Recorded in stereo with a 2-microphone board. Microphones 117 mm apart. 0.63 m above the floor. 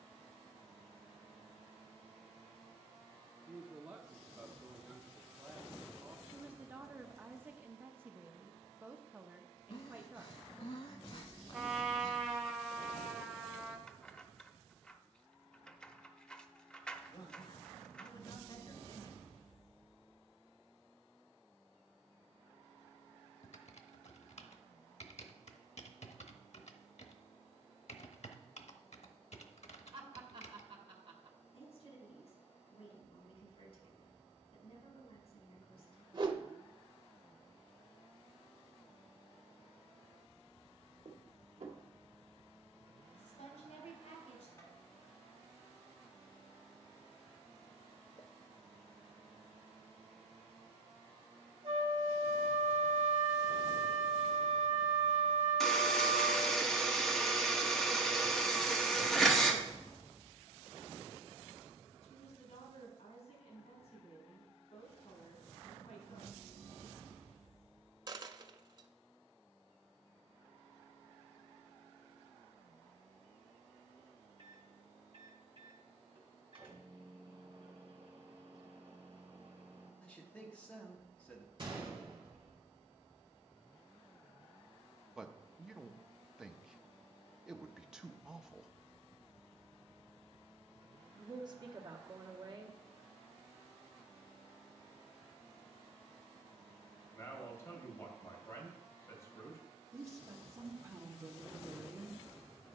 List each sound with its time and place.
3.5 s a man speaking: 10° right (ahead or behind), 0.8 m
6.3 s a woman speaking: 20° right (ahead or behind), 0.7 m
9.7 s breathing: 50° left (ahead or behind), 0.8 m
11.5 s a trumpet: 5° right (ahead or behind), 1.3 m
13.9 s keys jangling: 10° left (ahead or behind), 0.6 m
17.1 s a man speaking: 35° left (ahead or behind), 2 m
23.4 s typing on a keyboard: 70° left (ahead or behind), 0.8 m
29.9 s laughter: 45° right (ahead or behind), 2 m
31.5 s a woman speaking: 50° left (ahead or behind), 4.5 m
36.1 s a whoosh: 45° right (ahead or behind), 0.9 m
41.0 s dishes clattering: 75° right (ahead or behind), 1.5 m
43.1 s a woman speaking: 75° left (ahead or behind), 2.5 m
44.6 s tapping: 25° left (ahead or behind), 3.5 m
48.2 s a pop: 55° left (ahead or behind), 0.8 m
51.6 s a flute: 60° right (ahead or behind), 0.9 m
55.6 s a buzzer: centre (ahead or behind), 1.3 m
62.0 s a woman speaking: 65° left (ahead or behind), 5 m
68.1 s a dropped coin: 35° right (ahead or behind), 0.6 m
74.4 s a microwave: 50° right (ahead or behind), 2.5 m
80.0 s a man speaking: 10° left (ahead or behind), 1.4 m
81.6 s a gunshot: 40° right (ahead or behind), 2.5 m
85.2 s a man speaking: 5° right (ahead or behind), 0.6 m
91.2 s a woman speaking: 40° right (ahead or behind), 1.3 m
97.2 s a man speaking: 20° left (ahead or behind), 3 m
99.9 s a woman speaking: 25° right (ahead or behind), 1.3 m